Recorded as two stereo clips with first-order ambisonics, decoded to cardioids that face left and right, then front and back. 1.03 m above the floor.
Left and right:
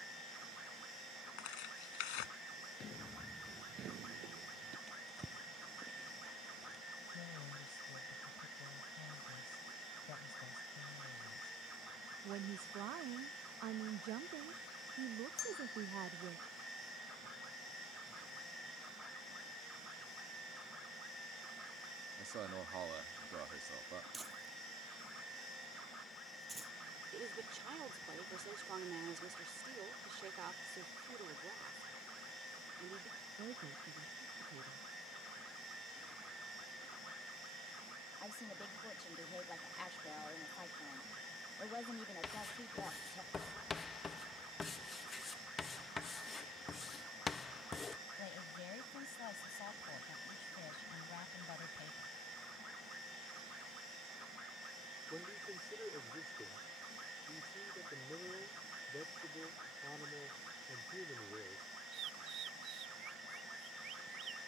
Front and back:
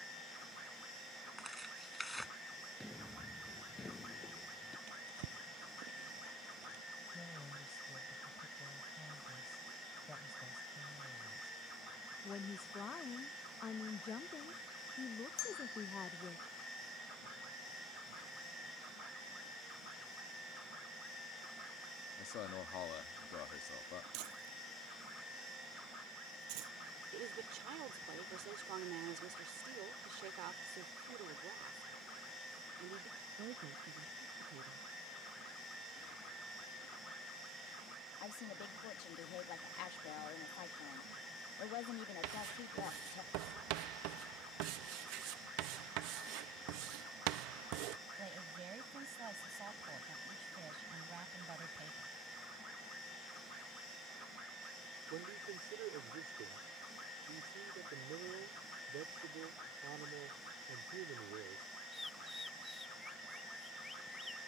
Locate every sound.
1.4 s tearing paper: 90° left
2.8 s footsteps: 90° left; by 4.8 s 75° right
4.9 s a drawer: 175° right
7.1 s a woman speaking: 80° left
12.2 s a woman speaking: 65° right
15.4 s a bell: 35° left
22.2 s a man speaking: 40° right
24.1 s crumpling: 175° right
27.1 s a woman speaking: 150° right
33.2 s a woman speaking: 145° right
38.2 s a woman speaking: 15° left
42.2 s writing: 160° left
48.2 s a woman speaking: 115° left
55.1 s a man speaking: 170° left
61.9 s a bird: 75° right